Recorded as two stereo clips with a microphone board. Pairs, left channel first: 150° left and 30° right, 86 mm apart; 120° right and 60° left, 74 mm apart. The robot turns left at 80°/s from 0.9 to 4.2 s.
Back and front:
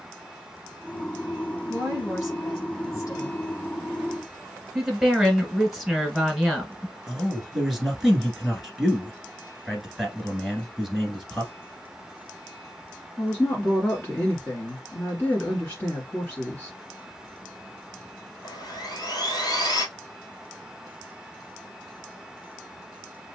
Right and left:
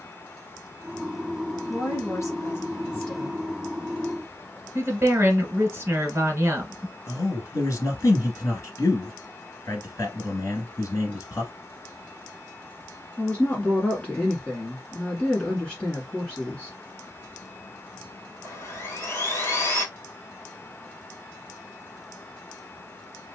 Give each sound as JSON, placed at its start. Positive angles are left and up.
{"t": 1.7, "sound": "a woman speaking", "azimuth_deg": -75, "distance_m": 1.7}
{"t": 4.8, "sound": "a woman speaking", "azimuth_deg": 55, "distance_m": 1.2}
{"t": 7.1, "sound": "a man speaking", "azimuth_deg": -120, "distance_m": 1.5}
{"t": 13.2, "sound": "a woman speaking", "azimuth_deg": 180, "distance_m": 1.8}
{"t": 18.4, "sound": "sawing", "azimuth_deg": -175, "distance_m": 1.3}